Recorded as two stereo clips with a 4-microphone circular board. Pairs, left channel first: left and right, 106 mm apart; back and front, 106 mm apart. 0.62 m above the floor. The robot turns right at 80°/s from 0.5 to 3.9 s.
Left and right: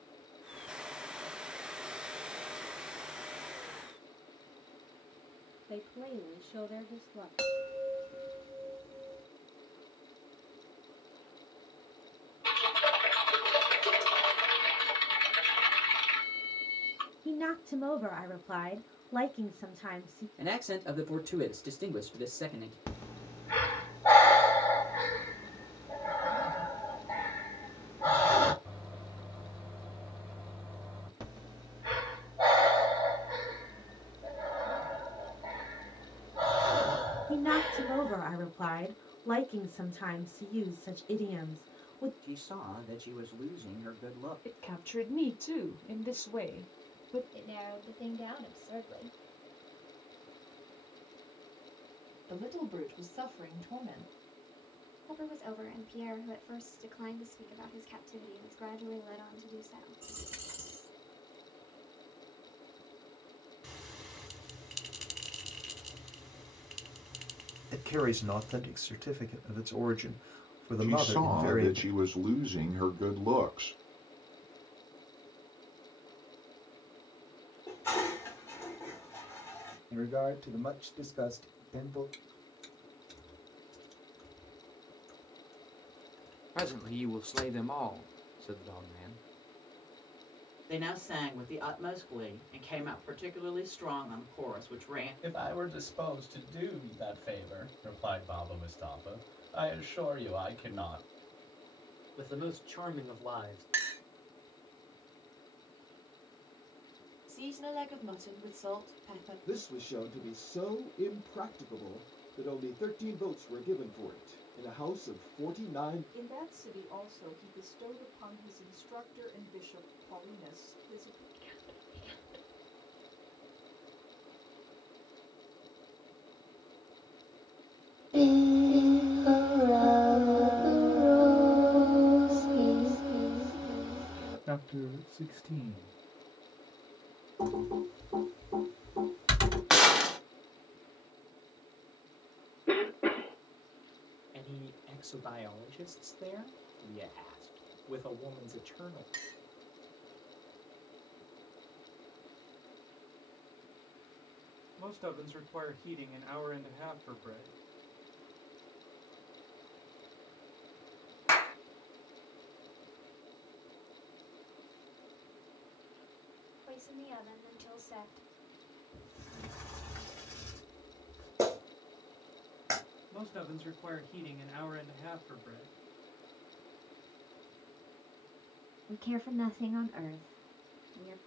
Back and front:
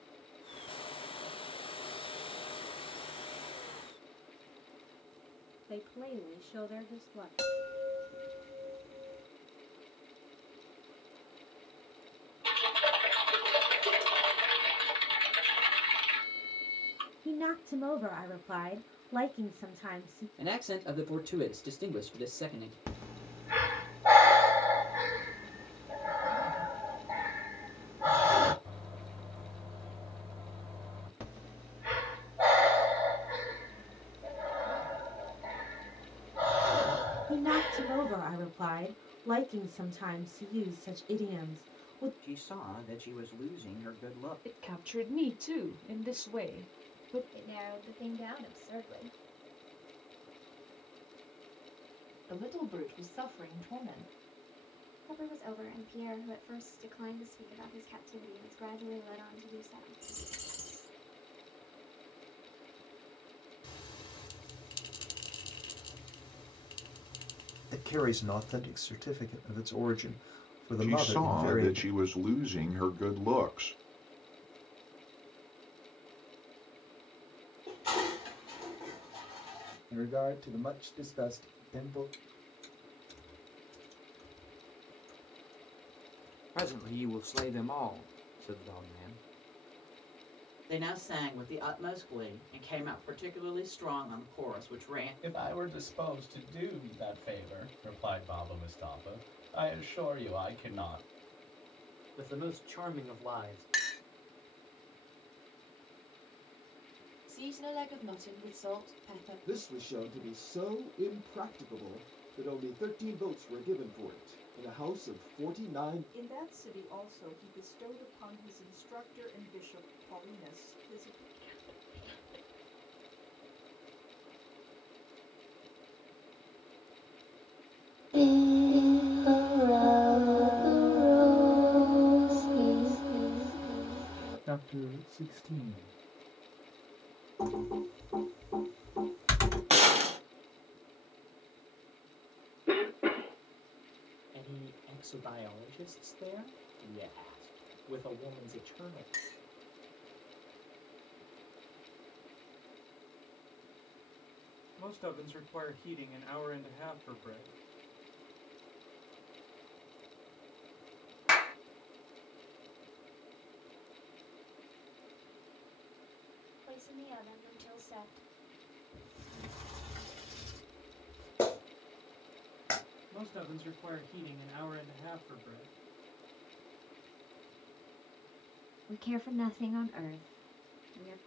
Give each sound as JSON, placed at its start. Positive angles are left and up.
{"t": 5.7, "sound": "a woman speaking", "azimuth_deg": -90, "distance_m": 1.4}
{"t": 7.4, "sound": "a chime", "azimuth_deg": 10, "distance_m": 0.7}
{"t": 12.4, "sound": "typing on a keyboard", "azimuth_deg": 35, "distance_m": 0.9}
{"t": 17.2, "sound": "a woman speaking", "azimuth_deg": 35, "distance_m": 0.6}
{"t": 20.4, "sound": "a man speaking", "azimuth_deg": -30, "distance_m": 0.9}
{"t": 22.9, "sound": "breathing", "azimuth_deg": 45, "distance_m": 0.7}
{"t": 28.6, "sound": "a microwave", "azimuth_deg": -20, "distance_m": 1.9}
{"t": 31.2, "sound": "breathing", "azimuth_deg": -70, "distance_m": 1.5}
{"t": 37.3, "sound": "a woman speaking", "azimuth_deg": 30, "distance_m": 0.9}
{"t": 42.2, "sound": "a man speaking", "azimuth_deg": -115, "distance_m": 0.8}
{"t": 44.5, "sound": "a woman speaking", "azimuth_deg": 60, "distance_m": 0.9}
{"t": 47.3, "sound": "a woman speaking", "azimuth_deg": 50, "distance_m": 1.6}
{"t": 52.3, "sound": "a woman speaking", "azimuth_deg": -75, "distance_m": 1.3}
{"t": 55.1, "sound": "a woman speaking", "azimuth_deg": 20, "distance_m": 1.2}
{"t": 60.0, "sound": "a dropped coin", "azimuth_deg": -20, "distance_m": 1.0}
{"t": 63.6, "sound": "a bell", "azimuth_deg": -175, "distance_m": 0.6}
{"t": 67.7, "sound": "a man speaking", "azimuth_deg": -145, "distance_m": 0.7}
{"t": 70.8, "sound": "a man speaking", "azimuth_deg": -75, "distance_m": 0.8}
{"t": 77.7, "sound": "dishes clattering", "azimuth_deg": 20, "distance_m": 1.1}
{"t": 79.9, "sound": "a man speaking", "azimuth_deg": -30, "distance_m": 1.9}
{"t": 82.1, "sound": "chewing", "azimuth_deg": -5, "distance_m": 1.1}
{"t": 86.5, "sound": "a man speaking", "azimuth_deg": 155, "distance_m": 0.5}
{"t": 90.7, "sound": "a woman speaking", "azimuth_deg": -20, "distance_m": 1.9}
{"t": 95.2, "sound": "a man speaking", "azimuth_deg": -20, "distance_m": 2.0}
{"t": 102.2, "sound": "a man speaking", "azimuth_deg": -55, "distance_m": 1.5}
{"t": 103.7, "sound": "a clink", "azimuth_deg": -85, "distance_m": 0.5}
{"t": 107.3, "sound": "a woman speaking", "azimuth_deg": -25, "distance_m": 1.5}
{"t": 109.5, "sound": "a man speaking", "azimuth_deg": 35, "distance_m": 0.7}
{"t": 116.1, "sound": "a woman speaking", "azimuth_deg": -60, "distance_m": 1.1}
{"t": 121.3, "sound": "whispering", "azimuth_deg": -20, "distance_m": 1.5}
{"t": 128.1, "sound": "singing", "azimuth_deg": -40, "distance_m": 1.5}
{"t": 134.5, "sound": "a man speaking", "azimuth_deg": -30, "distance_m": 0.6}
{"t": 137.4, "sound": "typing on a keyboard", "azimuth_deg": -50, "distance_m": 1.8}
{"t": 139.7, "sound": "a gunshot", "azimuth_deg": -5, "distance_m": 0.6}
{"t": 142.7, "sound": "a cough", "azimuth_deg": 45, "distance_m": 0.5}
{"t": 144.3, "sound": "a man speaking", "azimuth_deg": -5, "distance_m": 1.0}
{"t": 149.1, "sound": "a clink", "azimuth_deg": -55, "distance_m": 0.8}
{"t": 154.8, "sound": "a man speaking", "azimuth_deg": -120, "distance_m": 0.6}
{"t": 161.3, "sound": "a clap", "azimuth_deg": 75, "distance_m": 0.8}
{"t": 166.7, "sound": "a woman speaking", "azimuth_deg": -25, "distance_m": 1.9}
{"t": 168.9, "sound": "a sliding door", "azimuth_deg": 20, "distance_m": 1.0}
{"t": 171.4, "sound": "a clap", "azimuth_deg": -125, "distance_m": 0.8}
{"t": 173.1, "sound": "a man speaking", "azimuth_deg": 15, "distance_m": 1.2}
{"t": 178.9, "sound": "a woman speaking", "azimuth_deg": -80, "distance_m": 0.6}